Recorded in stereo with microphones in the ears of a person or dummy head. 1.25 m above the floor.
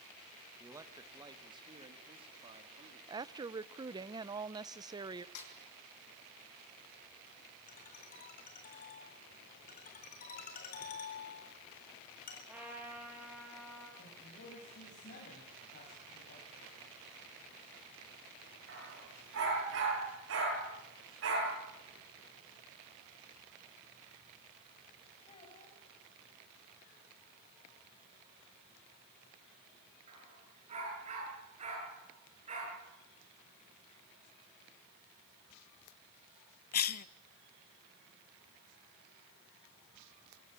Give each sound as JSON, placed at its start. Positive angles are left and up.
{"t": 0.6, "sound": "a man speaking", "side_deg": -15, "distance_m": 1.4}
{"t": 3.1, "sound": "a woman speaking", "side_deg": -20, "distance_m": 0.7}
{"t": 5.3, "sound": "a snare drum", "side_deg": 65, "distance_m": 4.5}
{"t": 7.7, "sound": "a ringtone", "side_deg": 45, "distance_m": 3.5}
{"t": 12.5, "sound": "a trumpet", "side_deg": -10, "distance_m": 5.5}
{"t": 14.0, "sound": "a man speaking", "side_deg": 50, "distance_m": 8.5}
{"t": 18.7, "sound": "a dog barking", "side_deg": -85, "distance_m": 9.5}
{"t": 25.3, "sound": "a child speaking", "side_deg": 30, "distance_m": 5.0}
{"t": 30.1, "sound": "a dog barking", "side_deg": -40, "distance_m": 9.0}
{"t": 36.7, "sound": "a cough", "side_deg": 45, "distance_m": 0.7}